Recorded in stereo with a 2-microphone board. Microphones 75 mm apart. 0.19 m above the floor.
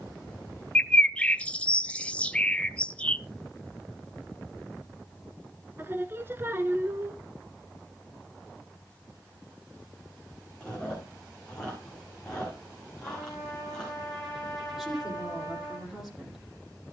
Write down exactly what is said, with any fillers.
She think all over for her husband.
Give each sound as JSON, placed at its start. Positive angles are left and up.
{"t": 0.8, "sound": "a bird", "side_deg": 15, "distance_m": 0.6}
{"t": 5.8, "sound": "singing", "side_deg": -30, "distance_m": 1.4}
{"t": 10.6, "sound": "chewing", "side_deg": 10, "distance_m": 9.5}
{"t": 13.0, "sound": "a trumpet", "side_deg": 0, "distance_m": 8.0}
{"t": 14.8, "sound": "a woman speaking", "side_deg": -5, "distance_m": 6.5}